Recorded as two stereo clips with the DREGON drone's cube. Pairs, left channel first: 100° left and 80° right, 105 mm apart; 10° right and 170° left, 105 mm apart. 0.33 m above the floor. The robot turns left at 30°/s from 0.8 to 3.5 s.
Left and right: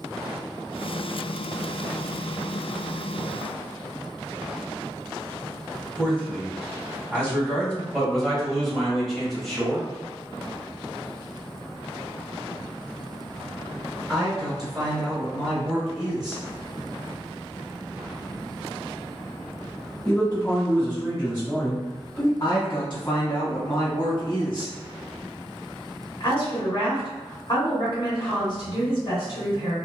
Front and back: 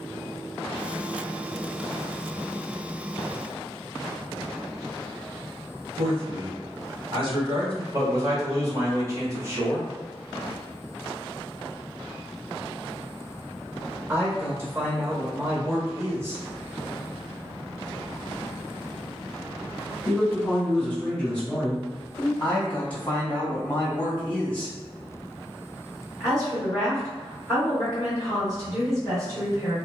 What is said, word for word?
Fourthly, as regards, but was I to lose my only chance of shore? I've got to find out what my work is. He looked upon you as a stranger this morning. I've got to find out what my work is. As for the raft, I will recommend Hans to do his best to repair it.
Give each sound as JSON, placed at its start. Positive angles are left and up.
{"t": 6.0, "sound": "a man speaking", "azimuth_deg": 175, "distance_m": 1.3}
{"t": 7.9, "sound": "a man speaking", "azimuth_deg": -175, "distance_m": 0.9}
{"t": 14.1, "sound": "a man speaking", "azimuth_deg": -170, "distance_m": 1.6}
{"t": 20.1, "sound": "a man speaking", "azimuth_deg": 65, "distance_m": 1.7}
{"t": 22.4, "sound": "a man speaking", "azimuth_deg": 60, "distance_m": 1.8}
{"t": 26.2, "sound": "a woman speaking", "azimuth_deg": 85, "distance_m": 1.9}